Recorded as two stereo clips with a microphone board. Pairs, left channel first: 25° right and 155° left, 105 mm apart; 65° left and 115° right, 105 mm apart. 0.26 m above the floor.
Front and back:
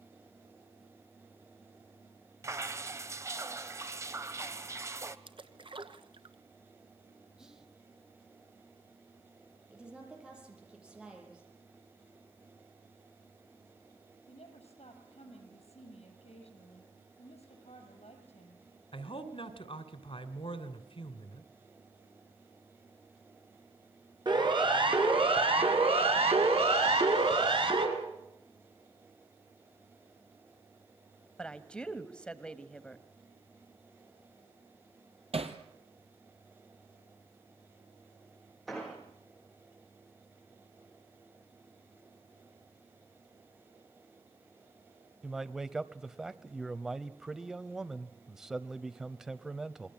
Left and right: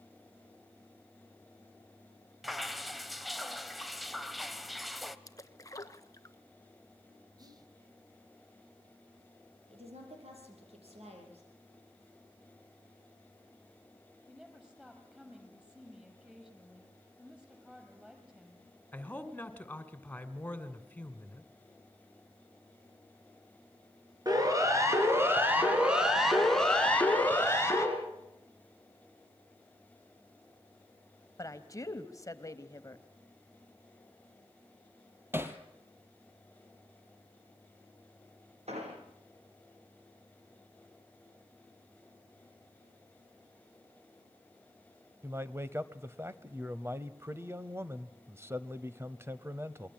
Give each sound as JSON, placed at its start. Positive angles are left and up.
{"t": 2.4, "sound": "dripping", "azimuth_deg": 160, "distance_m": 1.3}
{"t": 5.3, "sound": "a splash", "azimuth_deg": 125, "distance_m": 1.3}
{"t": 7.4, "sound": "whispering", "azimuth_deg": -120, "distance_m": 1.2}
{"t": 9.7, "sound": "a woman speaking", "azimuth_deg": -120, "distance_m": 8.5}
{"t": 14.3, "sound": "a woman speaking", "azimuth_deg": -30, "distance_m": 6.5}
{"t": 18.9, "sound": "a man speaking", "azimuth_deg": -5, "distance_m": 2.5}
{"t": 24.2, "sound": "a siren", "azimuth_deg": -160, "distance_m": 5.5}
{"t": 31.4, "sound": "a woman speaking", "azimuth_deg": 55, "distance_m": 1.3}
{"t": 35.3, "sound": "hammering", "azimuth_deg": 180, "distance_m": 2.0}
{"t": 38.7, "sound": "an explosion", "azimuth_deg": -110, "distance_m": 6.0}
{"t": 45.2, "sound": "a man speaking", "azimuth_deg": -125, "distance_m": 1.0}